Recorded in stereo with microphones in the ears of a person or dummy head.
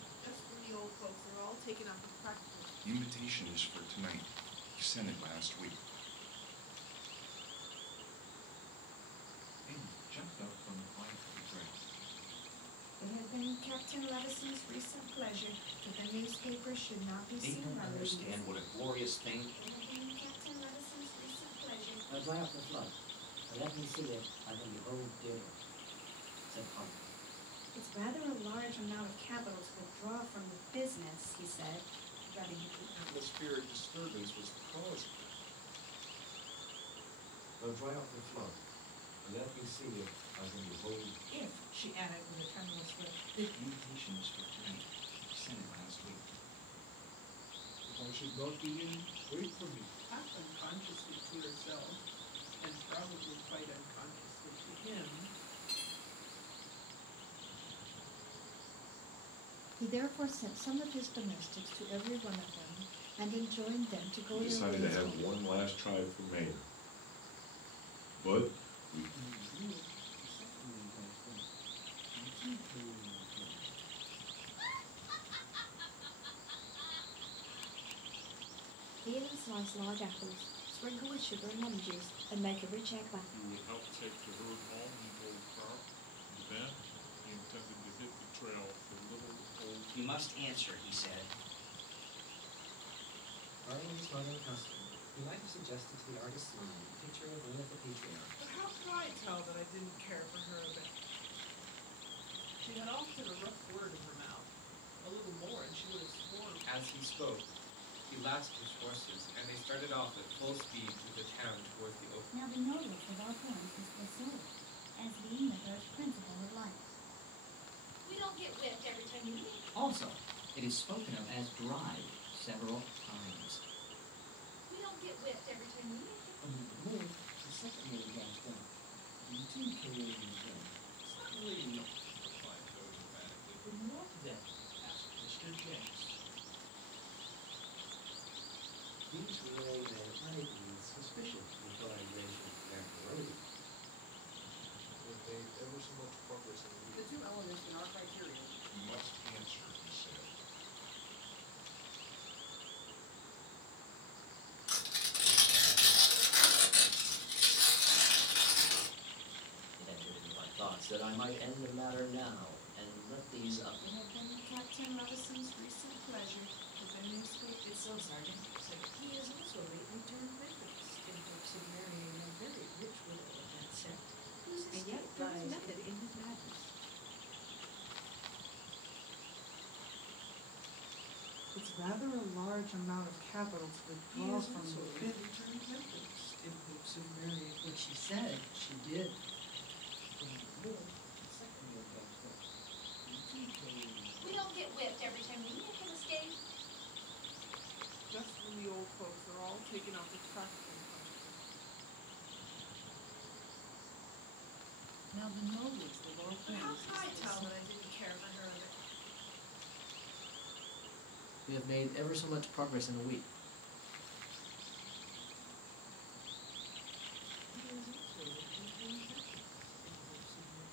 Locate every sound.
0.2 s a woman speaking: 35° left (ahead or behind), 1.7 m; by 2.7 s 60° left (ahead or behind), 0.8 m
2.8 s a man speaking: 50° right (ahead or behind), 0.6 m
9.7 s a man speaking: 10° left (ahead or behind), 1.6 m
13.0 s a woman speaking: 75° left (ahead or behind), 1.4 m
17.4 s a man speaking: 35° left (ahead or behind), 1.5 m
19.6 s a woman speaking: 75° left (ahead or behind), 1.3 m
22.1 s a man speaking: 20° right (ahead or behind), 2 m
27.8 s a woman speaking: 15° right (ahead or behind), 1.5 m
32.8 s a man speaking: 55° right (ahead or behind), 1.0 m
37.6 s a man speaking: 15° right (ahead or behind), 2 m
41.3 s a woman speaking: 65° right (ahead or behind), 0.8 m
43.6 s a man speaking: 5° left (ahead or behind), 1.3 m
47.9 s a man speaking: 15° left (ahead or behind), 1.6 m
50.1 s a woman speaking: 75° left (ahead or behind), 1.4 m
55.7 s cutlery clinking: 5° right (ahead or behind), 1.7 m
59.8 s a woman speaking: 15° right (ahead or behind), 0.7 m
64.3 s a man speaking: 80° left, 0.7 m
69.1 s a man speaking: 5° left (ahead or behind), 1.8 m
74.6 s a giggle: 75° left (ahead or behind), 1.2 m
79.0 s a woman speaking: 5° left (ahead or behind), 0.8 m
83.3 s a man speaking: 65° left (ahead or behind), 0.9 m
89.9 s a man speaking: 45° left (ahead or behind), 1.5 m
93.7 s a man speaking: 20° left (ahead or behind), 2 m
98.4 s a woman speaking: 45° left (ahead or behind), 0.7 m
102.6 s a woman speaking: 25° right (ahead or behind), 1.8 m
106.7 s a man speaking: 70° left (ahead or behind), 1.3 m
112.3 s a woman speaking: 35° right (ahead or behind), 0.8 m
118.0 s a woman speaking: 45° left (ahead or behind), 1.7 m
119.8 s a man speaking: 5° left (ahead or behind), 1.5 m
124.7 s a woman speaking: 65° right (ahead or behind), 0.9 m
126.4 s a man speaking: 30° left (ahead or behind), 1.8 m
131.1 s a man speaking: 30° left (ahead or behind), 2 m
133.6 s a man speaking: 15° right (ahead or behind), 1.8 m
139.1 s a man speaking: 60° right (ahead or behind), 0.8 m
145.0 s a man speaking: 5° right (ahead or behind), 2 m
146.9 s a man speaking: 75° left (ahead or behind), 0.5 m
148.7 s a man speaking: 45° left (ahead or behind), 1.9 m
154.7 s tearing paper: 70° left (ahead or behind), 1.2 m
159.8 s a man speaking: 20° right (ahead or behind), 2 m
163.8 s a woman speaking: 85° left, 1.0 m
167.6 s a woman speaking: 40° left (ahead or behind), 1.6 m
169.0 s a woman speaking: 50° right (ahead or behind), 0.9 m
174.7 s a woman speaking: 15° left (ahead or behind), 1.7 m
181.6 s a woman speaking: 10° left (ahead or behind), 1.3 m
184.1 s a woman speaking: 55° left (ahead or behind), 1.3 m
187.6 s a woman speaking: 5° right (ahead or behind), 1.8 m
190.2 s a man speaking: 65° left (ahead or behind), 1.1 m
194.2 s a woman speaking: 30° left (ahead or behind), 2.5 m
198.1 s a woman speaking: 15° left (ahead or behind), 0.7 m
205.1 s a woman speaking: 85° right, 0.6 m
206.5 s a woman speaking: 80° left, 1.3 m
211.5 s a man speaking: 70° left (ahead or behind), 0.6 m
217.5 s a woman speaking: 15° left (ahead or behind), 2 m